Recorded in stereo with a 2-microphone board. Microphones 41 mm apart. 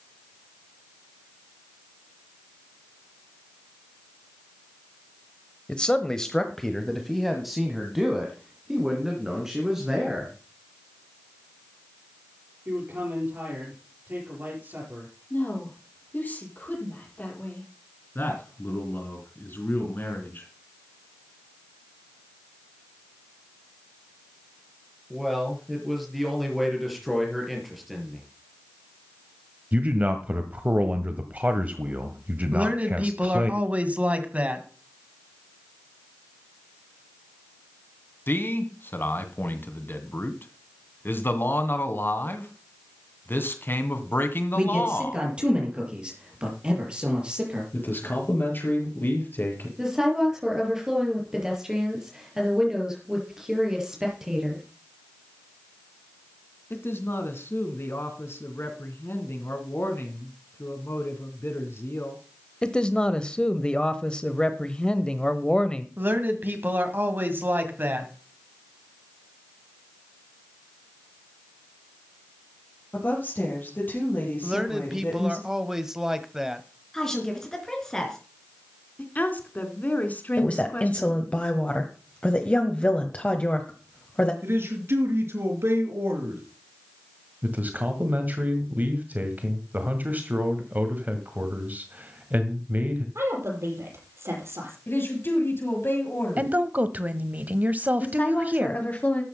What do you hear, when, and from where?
5.7 s a man speaking: 25° left (ahead or behind), 1.1 m; by 10.3 s 10° right (ahead or behind), 3.5 m
12.7 s a man speaking: 45° right (ahead or behind), 7.5 m
15.3 s a woman speaking: 45° left (ahead or behind), 7.5 m
18.1 s a man speaking: 50° left (ahead or behind), 4 m
25.1 s a man speaking: centre (ahead or behind), 5 m
29.7 s a man speaking: 35° right (ahead or behind), 1.2 m
32.5 s a man speaking: 35° right (ahead or behind), 1.9 m
38.3 s a man speaking: 55° left (ahead or behind), 2 m
44.5 s a man speaking: 20° right (ahead or behind), 5.5 m
47.7 s a man speaking: 55° left (ahead or behind), 6 m
49.8 s a woman speaking: 10° right (ahead or behind), 5 m
56.7 s a man speaking: 65° left (ahead or behind), 3 m
62.6 s a man speaking: 20° left (ahead or behind), 1.0 m
66.0 s a man speaking: 50° right (ahead or behind), 2.5 m
72.9 s a woman speaking: 45° left (ahead or behind), 6 m
74.4 s a man speaking: 10° right (ahead or behind), 1.4 m
76.9 s a woman speaking: 15° left (ahead or behind), 4 m
79.0 s a woman speaking: 40° left (ahead or behind), 2.5 m
80.4 s a woman speaking: 30° left (ahead or behind), 1.5 m
84.4 s a man speaking: 70° right (ahead or behind), 4.5 m
87.4 s a man speaking: 40° right (ahead or behind), 2.0 m
93.2 s a woman speaking: 80° right, 6.5 m
94.9 s a man speaking: 60° left (ahead or behind), 7 m
96.4 s a woman speaking: 35° right (ahead or behind), 1.2 m
98.0 s a woman speaking: 40° left (ahead or behind), 1.7 m